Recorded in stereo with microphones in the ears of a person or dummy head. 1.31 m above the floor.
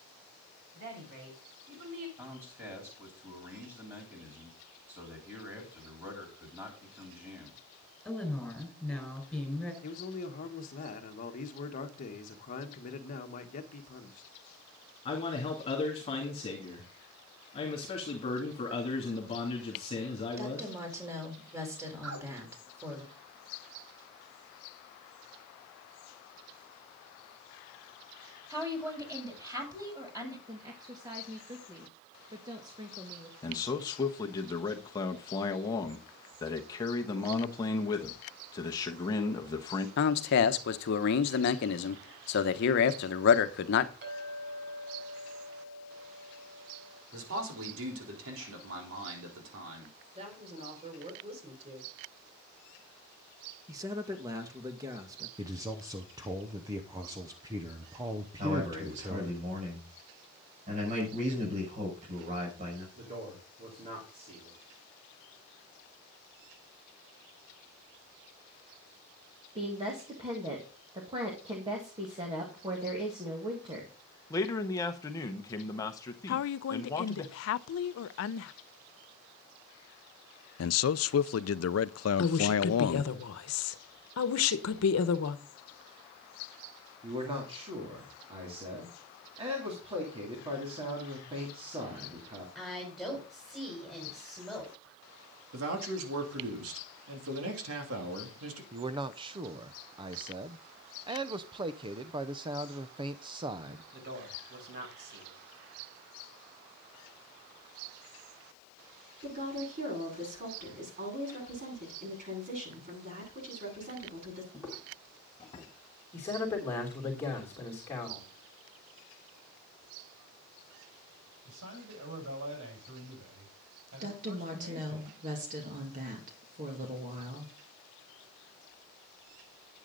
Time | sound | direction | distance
0.8 | a woman speaking | 60° right (ahead or behind) | 7 m
2.2 | a man speaking | 10° right (ahead or behind) | 3.5 m
8.1 | a woman speaking | 5° left (ahead or behind) | 5 m
9.8 | a man speaking | 40° left (ahead or behind) | 1.3 m
15.1 | a man speaking | 30° left (ahead or behind) | 2.5 m
20.4 | a woman speaking | 15° right (ahead or behind) | 4 m
22.0 | a woman speaking | 80° right | 2 m
28.5 | a woman speaking | 20° right (ahead or behind) | 7.5 m
30.5 | a woman speaking | 25° right (ahead or behind) | 2 m
33.4 | a man speaking | 15° left (ahead or behind) | 1.1 m
40.0 | a man speaking | 55° left (ahead or behind) | 1.0 m
44.0 | a clink | 65° right (ahead or behind) | 4.5 m
47.1 | a man speaking | 80° right | 4 m
50.1 | a woman speaking | 35° right (ahead or behind) | 4 m
53.7 | a man speaking | 20° right (ahead or behind) | 1.9 m
55.4 | a man speaking | 15° right (ahead or behind) | 0.8 m
58.4 | a man speaking | 40° right (ahead or behind) | 6.5 m
63.0 | a man speaking | 45° right (ahead or behind) | 4 m
69.5 | a woman speaking | 25° right (ahead or behind) | 2 m
74.3 | a man speaking | 15° left (ahead or behind) | 1.1 m
76.3 | a woman speaking | 75° left (ahead or behind) | 0.6 m
80.6 | a man speaking | 70° left (ahead or behind) | 0.5 m
82.2 | a woman speaking | 75° left (ahead or behind) | 1.1 m
87.0 | a man speaking | 30° right (ahead or behind) | 2.5 m
92.5 | a woman speaking | centre (ahead or behind) | 4.5 m
95.5 | a man speaking | 80° right | 3 m
98.7 | a man speaking | 25° right (ahead or behind) | 0.7 m
103.9 | a man speaking | 60° right (ahead or behind) | 7 m
109.2 | a woman speaking | 45° right (ahead or behind) | 9 m
114.5 | footsteps | 5° right (ahead or behind) | 3 m
116.1 | a man speaking | 10° left (ahead or behind) | 3 m
121.5 | a man speaking | 85° right | 6.5 m
124.0 | a woman speaking | 40° right (ahead or behind) | 2.5 m